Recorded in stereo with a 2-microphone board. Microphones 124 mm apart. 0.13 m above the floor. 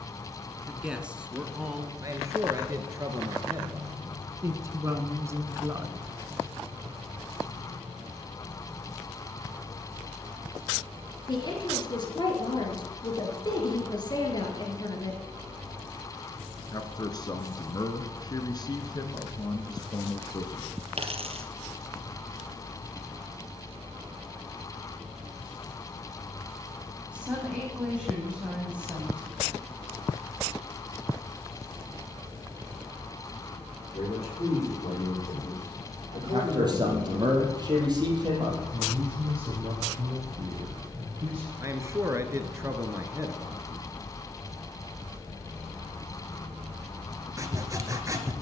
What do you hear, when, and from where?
0.7 s a man speaking: 10° right (ahead or behind), 1.1 m
2.0 s a man speaking: 25° right (ahead or behind), 2 m
4.4 s a woman speaking: 25° right (ahead or behind), 1.1 m
11.3 s a woman speaking: 35° left (ahead or behind), 2.5 m
16.7 s a man speaking: 35° left (ahead or behind), 1.5 m
21.0 s a dropped coin: 55° right (ahead or behind), 1.6 m
27.1 s a woman speaking: 10° right (ahead or behind), 7.5 m
33.9 s a man speaking: 60° left (ahead or behind), 7 m
36.3 s a man speaking: 35° right (ahead or behind), 4 m
38.7 s a man speaking: 50° right (ahead or behind), 3.5 m
41.6 s a man speaking: 25° right (ahead or behind), 1.7 m
47.4 s sawing: 25° right (ahead or behind), 1.5 m